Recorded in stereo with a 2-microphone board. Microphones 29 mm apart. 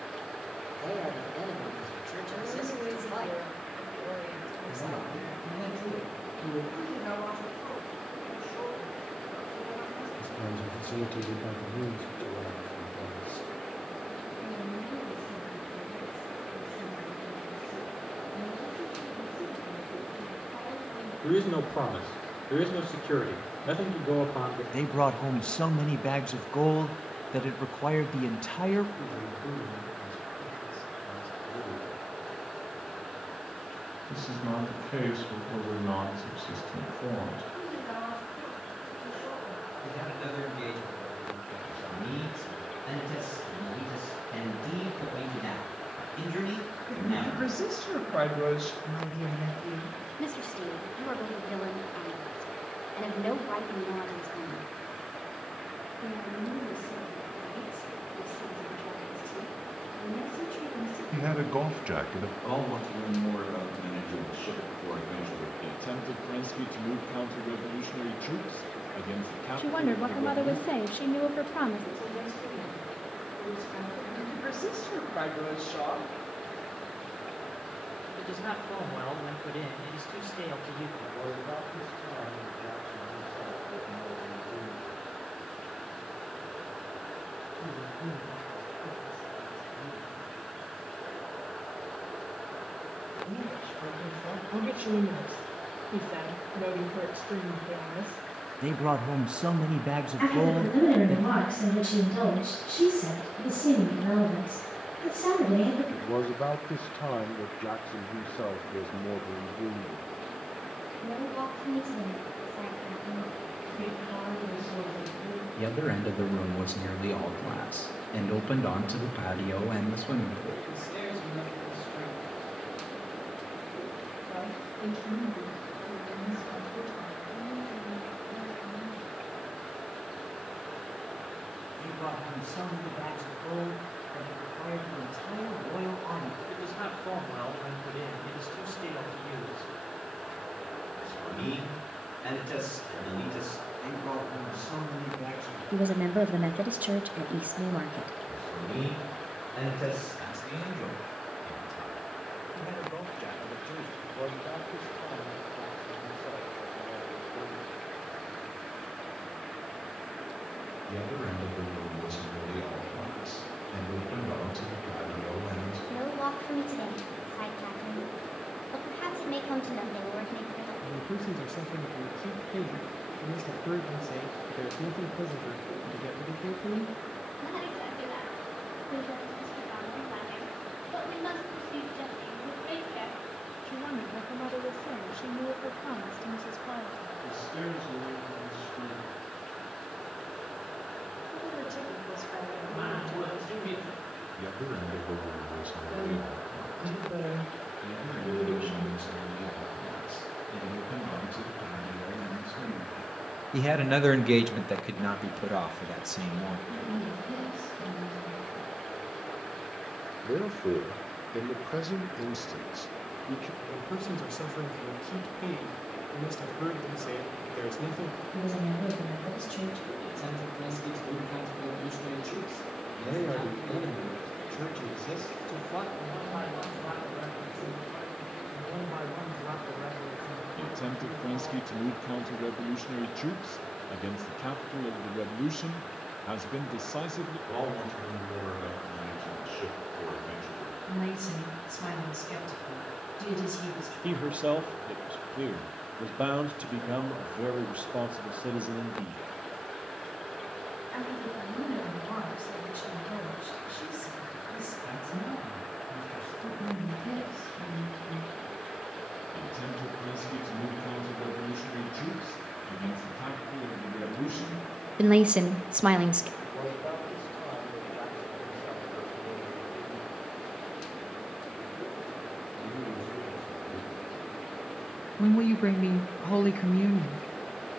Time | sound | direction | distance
0.8 | a man speaking | 10° left (ahead or behind) | 2.5 m
2.3 | a woman speaking | 15° right (ahead or behind) | 3 m
4.7 | a man speaking | 25° left (ahead or behind) | 7 m
6.7 | a woman speaking | 25° left (ahead or behind) | 8.5 m
10.2 | a man speaking | 60° left (ahead or behind) | 1.9 m
14.4 | a woman speaking | 40° left (ahead or behind) | 6.5 m
21.2 | a man speaking | 50° left (ahead or behind) | 1.8 m
24.7 | a man speaking | 35° left (ahead or behind) | 0.6 m
28.9 | a man speaking | 75° left (ahead or behind) | 2.5 m
34.1 | a man speaking | 15° left (ahead or behind) | 1.9 m
37.5 | a woman speaking | 55° left (ahead or behind) | 9 m
39.8 | a man speaking | 20° left (ahead or behind) | 6 m
41.6 | a man speaking | 60° left (ahead or behind) | 8.5 m
46.9 | a woman speaking | 10° left (ahead or behind) | 2 m
48.8 | a man speaking | 60° left (ahead or behind) | 9.5 m
50.2 | a woman speaking | 35° left (ahead or behind) | 1.3 m
56.0 | a woman speaking | 50° left (ahead or behind) | 8 m
61.1 | a man speaking | 50° right (ahead or behind) | 0.8 m
62.4 | a man speaking | 85° left | 2.5 m
65.6 | a man speaking | 55° left (ahead or behind) | 1.1 m
69.6 | a woman speaking | 70° left (ahead or behind) | 0.7 m
71.9 | a woman speaking | 75° left (ahead or behind) | 3.5 m
74.0 | a woman speaking | 35° left (ahead or behind) | 2.5 m
78.1 | a man speaking | 45° left (ahead or behind) | 3 m
81.0 | a man speaking | 40° left (ahead or behind) | 6.5 m
87.6 | a man speaking | 60° left (ahead or behind) | 9 m
93.2 | a woman speaking | 55° left (ahead or behind) | 4 m
94.5 | a woman speaking | 65° right (ahead or behind) | 1.1 m
98.6 | a man speaking | 35° right (ahead or behind) | 0.6 m
100.2 | a woman speaking | 40° left (ahead or behind) | 7 m
105.9 | a man speaking | 55° left (ahead or behind) | 0.6 m
111.0 | a woman speaking | 40° left (ahead or behind) | 7 m
113.6 | a woman speaking | 55° left (ahead or behind) | 6 m
115.6 | a man speaking | 75° left (ahead or behind) | 1.5 m
120.7 | a man speaking | 60° left (ahead or behind) | 5 m
124.2 | a woman speaking | centre (ahead or behind) | 3.5 m
127.3 | a woman speaking | 55° left (ahead or behind) | 9 m
131.8 | a man speaking | 45° left (ahead or behind) | 5.5 m
136.4 | a man speaking | 40° left (ahead or behind) | 3 m
141.0 | a man speaking | 55° left (ahead or behind) | 6.5 m
143.8 | a man speaking | 40° left (ahead or behind) | 10 m
145.7 | a woman speaking | 65° right (ahead or behind) | 0.7 m
148.3 | a man speaking | 70° left (ahead or behind) | 4.5 m
150.2 | a man speaking | centre (ahead or behind) | 3.5 m
152.6 | a man speaking | 65° left (ahead or behind) | 1.8 m
154.0 | a man speaking | 35° left (ahead or behind) | 1.7 m
160.9 | a man speaking | 20° left (ahead or behind) | 4 m
165.9 | a woman speaking | 70° left (ahead or behind) | 2 m
170.8 | a man speaking | 25° left (ahead or behind) | 0.9 m
177.4 | a woman speaking | 55° left (ahead or behind) | 6.5 m
183.7 | a woman speaking | 35° left (ahead or behind) | 1.3 m
187.2 | a man speaking | 40° left (ahead or behind) | 9.5 m
191.3 | a woman speaking | 15° left (ahead or behind) | 3 m
192.7 | a woman speaking | 60° left (ahead or behind) | 8.5 m
194.4 | a man speaking | 50° right (ahead or behind) | 1.0 m
195.9 | a woman speaking | 40° right (ahead or behind) | 3 m
197.8 | a man speaking | 60° left (ahead or behind) | 9 m
203.5 | a man speaking | 15° right (ahead or behind) | 0.8 m
206.7 | a woman speaking | 25° left (ahead or behind) | 6.5 m
210.2 | a man speaking | 5° right (ahead or behind) | 0.7 m
213.6 | a man speaking | 30° left (ahead or behind) | 1.6 m
218.3 | a woman speaking | 35° left (ahead or behind) | 6 m
220.0 | a man speaking | 20° left (ahead or behind) | 5 m
223.0 | a man speaking | 35° left (ahead or behind) | 1.5 m
225.9 | a man speaking | 15° left (ahead or behind) | 5 m
228.5 | a man speaking | 60° right (ahead or behind) | 1.1 m
230.6 | a man speaking | 15° left (ahead or behind) | 0.5 m
237.5 | a man speaking | 20° left (ahead or behind) | 3.5 m
240.9 | a woman speaking | 30° left (ahead or behind) | 8.5 m
244.0 | a man speaking | 50° right (ahead or behind) | 0.8 m
250.9 | a woman speaking | 55° left (ahead or behind) | 8.5 m
254.8 | a man speaking | 30° left (ahead or behind) | 9.5 m
256.4 | a woman speaking | 20° left (ahead or behind) | 6 m
259.3 | a man speaking | 60° left (ahead or behind) | 8 m
265.0 | a woman speaking | 40° right (ahead or behind) | 0.6 m
266.4 | a man speaking | 70° left (ahead or behind) | 4 m
272.6 | a man speaking | 55° left (ahead or behind) | 6.5 m
275.2 | a woman speaking | 55° left (ahead or behind) | 0.7 m